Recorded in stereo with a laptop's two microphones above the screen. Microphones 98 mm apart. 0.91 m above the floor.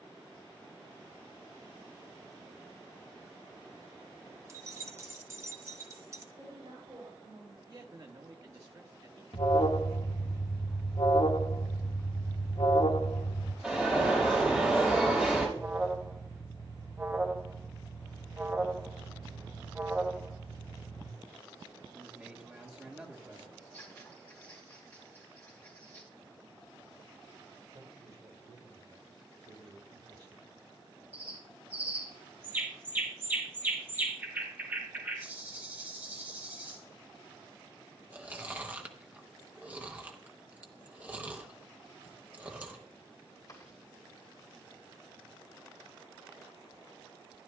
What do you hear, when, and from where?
4.5 s keys jangling: 30° right (ahead or behind), 0.5 m
6.4 s a woman speaking: 70° right (ahead or behind), 4.5 m
7.7 s a man speaking: 50° right (ahead or behind), 1.3 m
9.3 s an alarm: 70° left (ahead or behind), 0.6 m
13.6 s an alarm: 10° right (ahead or behind), 3 m
15.6 s an alarm: 15° right (ahead or behind), 0.6 m
21.9 s a man speaking: 15° right (ahead or behind), 1.6 m
23.6 s scissors: 20° left (ahead or behind), 2 m
27.7 s a man speaking: 55° right (ahead or behind), 1.6 m
31.1 s a bird: 20° right (ahead or behind), 1.8 m
38.1 s chewing: 15° right (ahead or behind), 0.7 m
43.5 s chewing: 35° left (ahead or behind), 3 m